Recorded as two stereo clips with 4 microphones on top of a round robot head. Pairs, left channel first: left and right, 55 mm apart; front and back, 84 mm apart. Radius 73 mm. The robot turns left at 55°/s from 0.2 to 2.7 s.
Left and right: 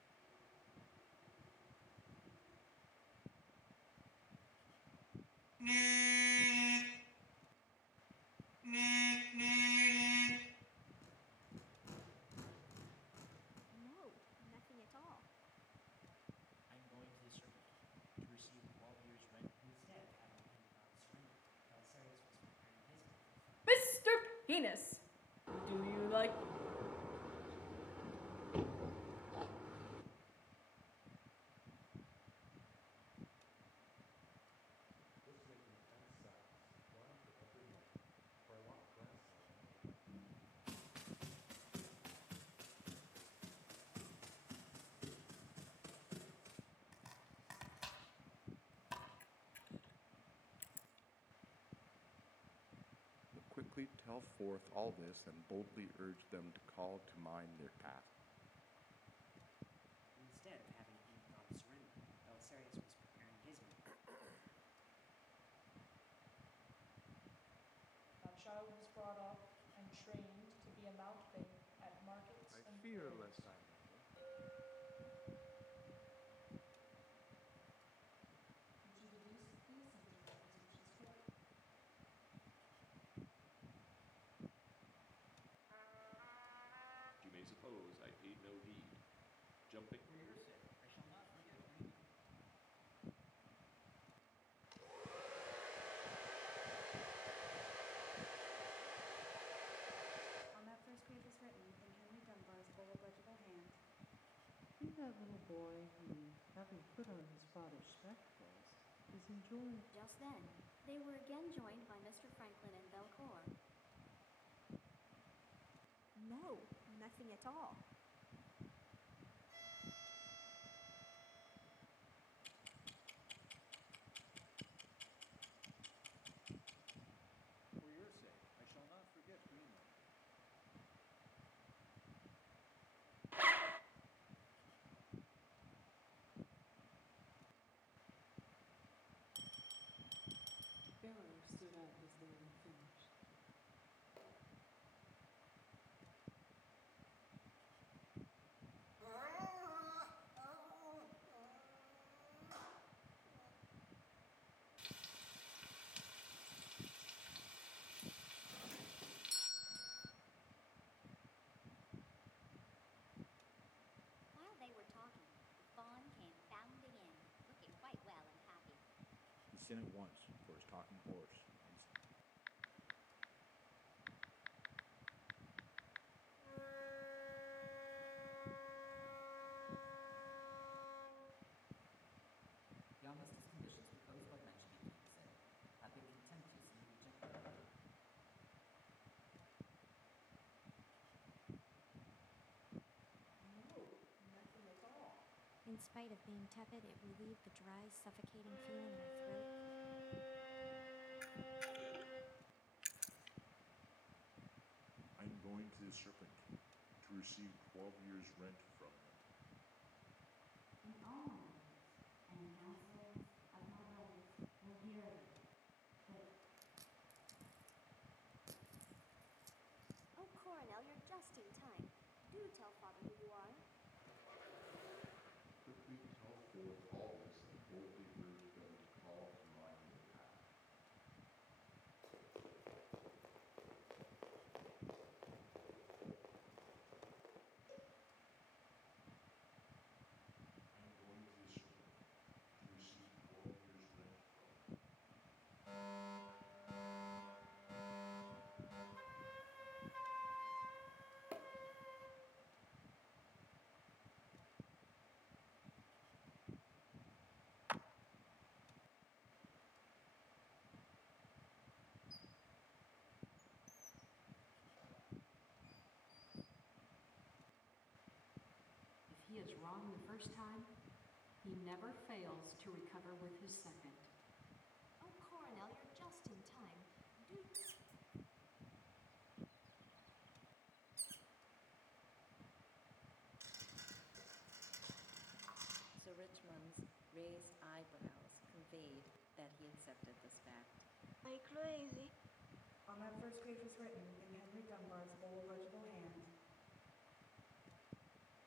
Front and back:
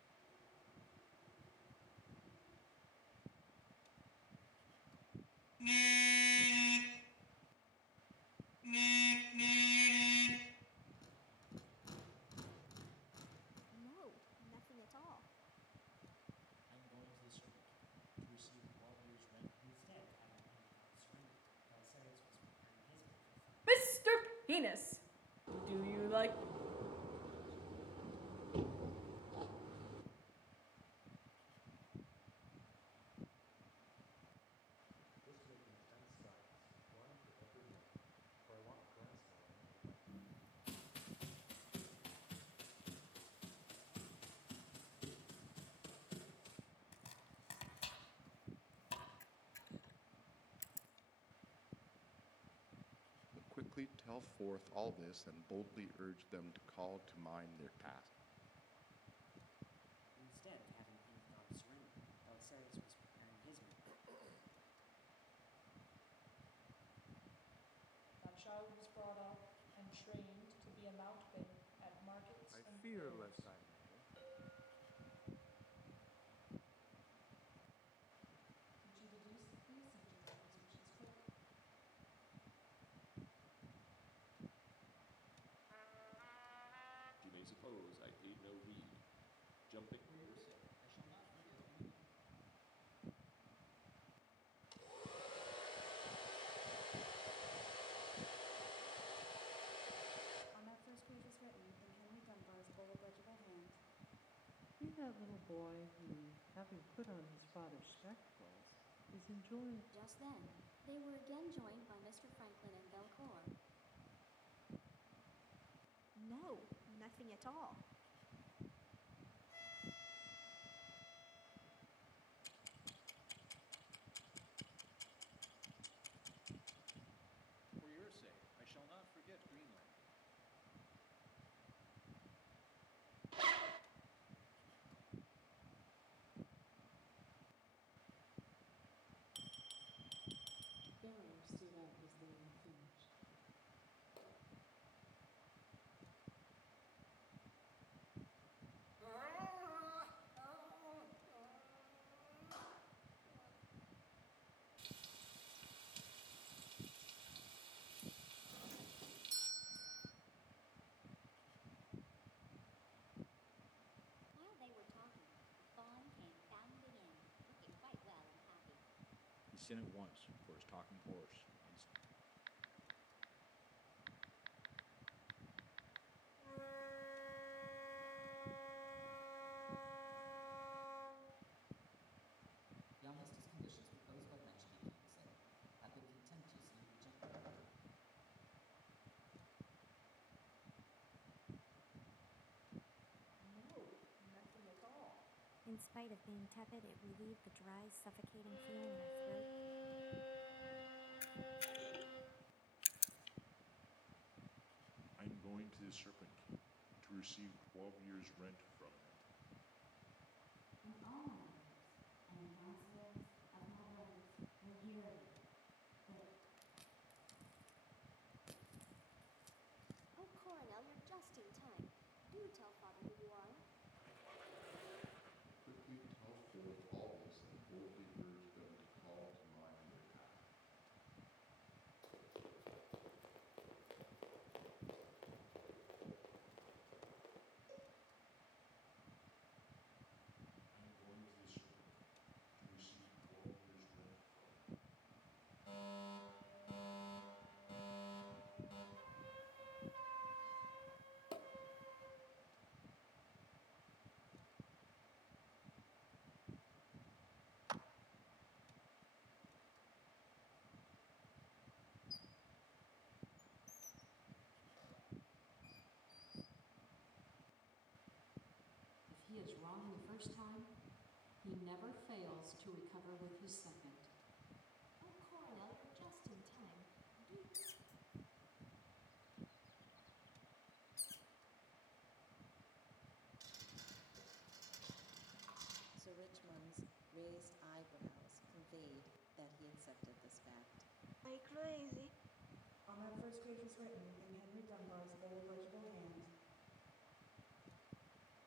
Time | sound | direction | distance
5.6 | a car horn | 25° right | 3 m
10.9 | a rattle | 40° left | 4 m
13.7 | a woman speaking | 25° left | 0.7 m
16.7 | a man speaking | 155° left | 4 m
19.6 | a man speaking | 5° left | 5.5 m
23.7 | a shout | 125° left | 0.7 m
25.5 | a door slam | 155° right | 1.9 m
35.2 | a man speaking | 35° left | 3.5 m
40.1 | footsteps | 5° right | 4 m
46.9 | chopping | 5° right | 2.5 m
49.2 | a camera shutter | 45° left | 1.1 m
53.4 | a man speaking | 100° right | 0.7 m
60.2 | a man speaking | 10° right | 2 m
63.9 | throat clearing | 140° right | 0.8 m
68.2 | a woman speaking | straight ahead | 4 m
72.5 | a man speaking | 40° left | 0.7 m
74.2 | a clink | 75° left | 9 m
78.8 | a woman speaking | 35° right | 7.5 m
80.2 | a microwave | 50° left | 2.0 m
85.7 | a trumpet | 100° right | 2 m
87.2 | a man speaking | 15° right | 1.8 m
90.1 | a man speaking | 150° left | 5 m
94.7 | a hair dryer | 20° right | 3 m
100.5 | a woman speaking | 15° right | 2 m
104.8 | a woman speaking | 60° left | 1.4 m
109.9 | a woman speaking | 145° left | 2.5 m
116.2 | a woman speaking | 100° right | 1.2 m
119.5 | a violin | 60° right | 2.5 m
122.4 | ticking | 35° left | 1.6 m
127.8 | a man speaking | 85° left | 1.8 m
133.3 | a zipper | 145° right | 0.6 m
139.3 | a bell | 90° right | 2 m
141.0 | a woman speaking | 145° right | 2.5 m
144.2 | a pop | 15° left | 4 m
149.0 | crying | 110° right | 3 m
152.5 | a clap | 45° right | 6.5 m
154.8 | frying | 160° right | 2 m
158.5 | a doorbell | 170° right | 1.6 m
164.3 | a woman speaking | 175° right | 2.5 m
169.5 | a man speaking | 80° right | 0.7 m
171.9 | typing on a keyboard | 160° left | 0.5 m
176.4 | a flute | 55° left | 3.5 m
183.0 | a man speaking | 140° left | 6.5 m
187.2 | a gunshot | 135° left | 0.7 m
193.4 | a woman speaking | 105° left | 3 m
195.7 | a woman speaking | 30° left | 0.6 m
198.5 | a violin | 15° left | 4 m
201.2 | a camera shutter | 10° right | 0.6 m
205.2 | a man speaking | 100° right | 1.3 m
210.8 | a woman speaking | 30° right | 9 m
216.6 | chewing | 95° right | 1.4 m
220.2 | a woman speaking | 130° right | 1.8 m
223.9 | a squeak | 90° left | 9.5 m
225.4 | a man speaking | 20° left | 8.5 m
232.0 | running footsteps | 45° left | 4 m
237.7 | a cowbell | 120° left | 5.5 m
240.7 | a man speaking | 20° right | 8.5 m
245.7 | a fire alarm | straight ahead | 7 m
248.9 | a flute | straight behind | 5 m
251.3 | a pop | 25° right | 1.4 m
257.7 | a clap | 145° right | 0.6 m
262.1 | a squeak | 40° left | 0.7 m
269.1 | a woman speaking | 155° left | 6.5 m
275.0 | a woman speaking | 175° left | 6.5 m
277.5 | a bird | 55° right | 0.6 m
283.4 | dripping | 125° right | 3.5 m
286.0 | a woman speaking | 145° right | 2.0 m
291.2 | laughter | 130° right | 0.7 m
292.9 | a woman speaking | 145° left | 5 m